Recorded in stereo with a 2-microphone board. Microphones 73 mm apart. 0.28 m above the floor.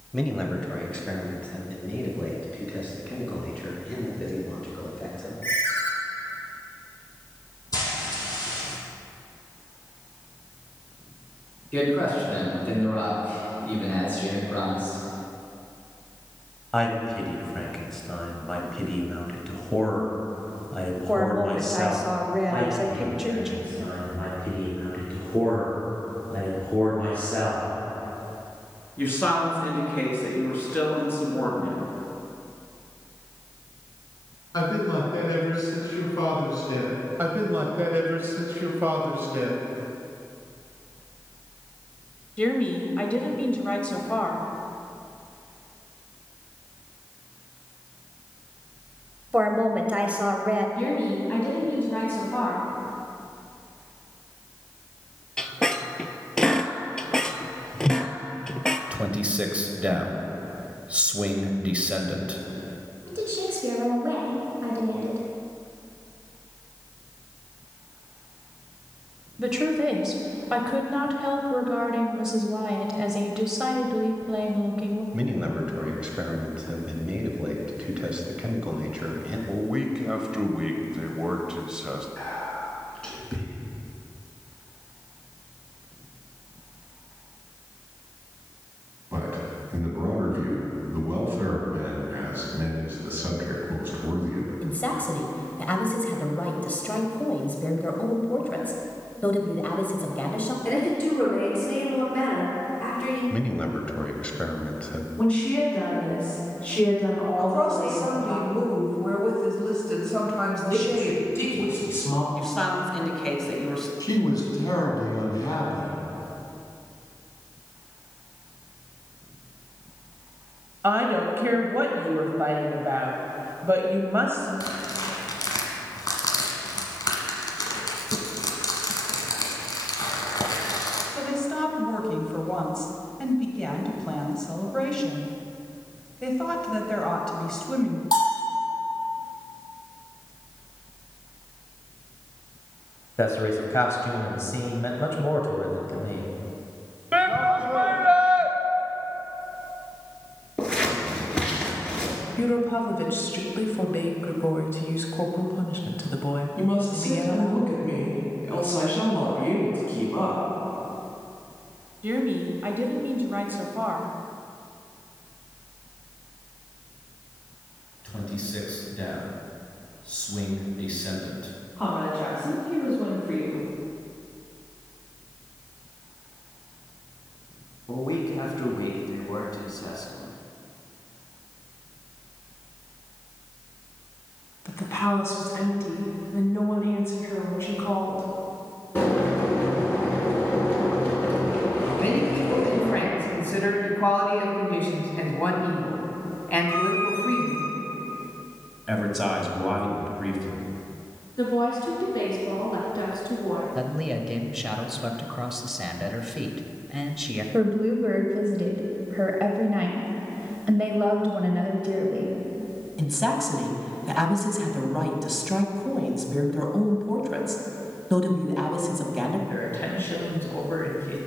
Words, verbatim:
Many laboratory experiments have been made of late to test the chemical nature and the physiological effects of Good question. Within the rock, even as Janet promised. I pitied Frankenstein. My pity mounted to horror. I abhorred myself. I saw red as I pictured. My pity mounted to horror. I abhorred myself. Your silence indicates that you were still insubordinate. I've been like that ever since your father's dead. I've been like that ever since your father's dead. Dear me, I didn't mean to write so far. For a moment I saw red. Dear me, I didn't mean to write so far. twenty-six down. Swing descendant. What did Shakespeare run away? I demanded. The truth is, I could not help regarding Missus Wyatt as a decidedly plain-looking woman. Many laboratory experiments have been made of late to test the chemical nature and... Well, week after week, they worked to test... But, in the broader view, the welfare of man as men is the subject most worthy of it. In Saxony, the abbesses had the right to strike coins bearing their own portraits. Notably the abbesses of Gandersham. And if the two remained, stay in what manner? After he... Many laboratory experiments have... When she had done this, she had done all... Across the sunbeam move, wherewith is listed sometimes the shade. Ridiculously small. Your silence indicates that you were... She was terribly unhappy. I don't care what you were fighting about, but you must... once and began to plan the celebration. They thought that there ought to be swimming. Desiree's costume and the scene meant much more to her than to me. Fyodor Pavlovich strictly forbade Grigory to use corporal punishment to the boy. You must sit and look at me, else I shall not be able to keep up. Dear me, I didn't mean to write so far. twenty-six down. Swing descendant. Comrade Jackson, here is one for you. For week after week, they worked in Saskatoon. But the palace was empty, and no one answered her when she called. Considered equality of conditions as one evil, and political freedom. Everett's eyes widened briefly. The boys took to baseball, left us to war. Suddenly a dim shadow swept across the sand at her feet, and she... Her bluebird visited her every night, and they loved one another dearly. In Saxony, the abbesses had the right to strike coins bearing their own portraits, notably the abbesses of Gander. Their attentions over in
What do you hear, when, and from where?
0.1 s a man speaking: 5° left (ahead or behind), 0.9 m; by 5.3 s 20° left (ahead or behind), 4 m
5.4 s a ringtone: 30° left (ahead or behind), 2.5 m
7.7 s frying: 55° left (ahead or behind), 3 m
11.7 s a man speaking: 25° left (ahead or behind), 3.5 m
16.7 s a man speaking: 5° left (ahead or behind), 1.6 m
21.1 s a woman speaking: 5° right (ahead or behind), 1.1 m
22.5 s a man speaking: 20° left (ahead or behind), 4 m
29.0 s a woman speaking: 30° left (ahead or behind), 3 m
34.5 s a man speaking: 60° left (ahead or behind), 3.5 m
37.2 s a man speaking: 30° right (ahead or behind), 1.1 m
42.4 s a woman speaking: 15° left (ahead or behind), 1.2 m
49.3 s a woman speaking: 20° right (ahead or behind), 1.0 m
50.8 s a woman speaking: 25° left (ahead or behind), 1.6 m
55.4 s a squeak: 10° left (ahead or behind), 0.6 m
58.9 s a man speaking: 20° right (ahead or behind), 0.9 m
63.0 s a woman speaking: 35° right (ahead or behind), 3 m
69.4 s a woman speaking: 10° right (ahead or behind), 1.0 m
75.1 s a man speaking: 15° right (ahead or behind), 1.1 m
79.5 s a man speaking: 10° right (ahead or behind), 1.0 m
82.2 s whispering: 10° left (ahead or behind), 4 m
89.1 s a man speaking: 30° right (ahead or behind), 2.5 m
94.6 s a woman speaking: 20° left (ahead or behind), 1.3 m
100.7 s a woman speaking: 30° left (ahead or behind), 4 m
103.3 s a man speaking: 15° left (ahead or behind), 1.0 m
105.2 s a woman speaking: 15° left (ahead or behind), 3 m
107.4 s a woman speaking: 5° left (ahead or behind), 1.5 m
110.7 s a man speaking: 35° left (ahead or behind), 2.5 m
112.3 s a woman speaking: 5° left (ahead or behind), 1.4 m
114.0 s a man speaking: 60° left (ahead or behind), 2 m
120.8 s a woman speaking: 35° right (ahead or behind), 1.5 m
124.6 s tearing paper: 65° left (ahead or behind), 1.4 m
131.2 s a woman speaking: 10° left (ahead or behind), 1.6 m
138.1 s a bell: 70° left (ahead or behind), 3.5 m
143.2 s a man speaking: 40° left (ahead or behind), 1.3 m
147.1 s a shout: 20° right (ahead or behind), 0.9 m
150.6 s scissors: 10° left (ahead or behind), 2 m
152.4 s a woman speaking: 30° left (ahead or behind), 1.2 m
156.6 s a woman speaking: 25° left (ahead or behind), 2.5 m
162.0 s a woman speaking: 30° right (ahead or behind), 1.3 m
168.0 s a man speaking: 15° left (ahead or behind), 2.5 m
171.8 s a woman speaking: 15° left (ahead or behind), 2.5 m
177.9 s a man speaking: 65° left (ahead or behind), 2.0 m
184.7 s a woman speaking: 40° left (ahead or behind), 2.5 m
188.9 s boiling: 30° left (ahead or behind), 3 m
192.0 s a man speaking: 25° left (ahead or behind), 2 m
196.7 s a violin: 40° left (ahead or behind), 1.5 m
198.9 s a man speaking: 5° right (ahead or behind), 1.9 m
201.4 s a woman speaking: 70° left (ahead or behind), 3 m
203.8 s a man speaking: 5° right (ahead or behind), 1.0 m
207.5 s a woman speaking: 15° right (ahead or behind), 1.0 m
213.0 s a woman speaking: centre (ahead or behind), 1.4 m
219.5 s a man speaking: 30° left (ahead or behind), 2 m